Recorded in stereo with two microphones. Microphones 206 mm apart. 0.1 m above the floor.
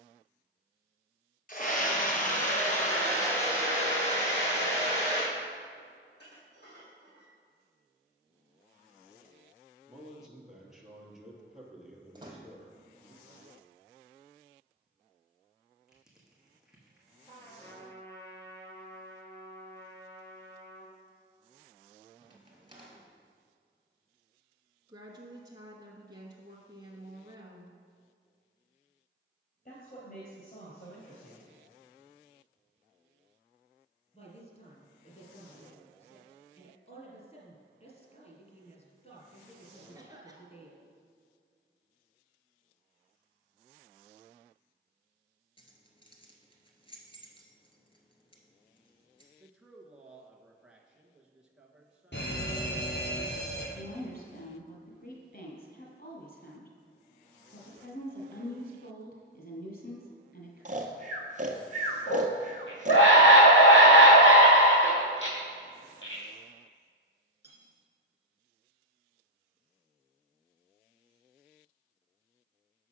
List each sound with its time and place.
1.5 s a scream: 45° left (ahead or behind), 1.9 m; by 5.2 s 30° left (ahead or behind), 5 m
6.1 s dishes clattering: 55° left (ahead or behind), 3.5 m
9.9 s a man speaking: centre (ahead or behind), 1.9 m
12.2 s a door slam: 20° right (ahead or behind), 2 m
15.9 s crushing: 5° right (ahead or behind), 1.7 m
17.3 s a trumpet: 15° left (ahead or behind), 1.5 m
22.2 s a crack: 25° right (ahead or behind), 2.5 m
24.9 s a woman speaking: 20° right (ahead or behind), 1.2 m
29.6 s a man speaking: 45° left (ahead or behind), 2 m
34.1 s a woman speaking: 30° left (ahead or behind), 2 m
40.0 s a cough: 20° right (ahead or behind), 1.5 m
45.6 s keys jangling: 25° left (ahead or behind), 1.1 m
49.4 s a man speaking: 5° right (ahead or behind), 1.1 m
52.1 s an alarm: 60° left (ahead or behind), 2.5 m
53.8 s a woman speaking: 50° left (ahead or behind), 2.5 m
60.6 s snoring: 40° right (ahead or behind), 1.0 m
62.1 s a scream: 65° left (ahead or behind), 3 m
67.4 s cutlery clinking: 55° left (ahead or behind), 2.5 m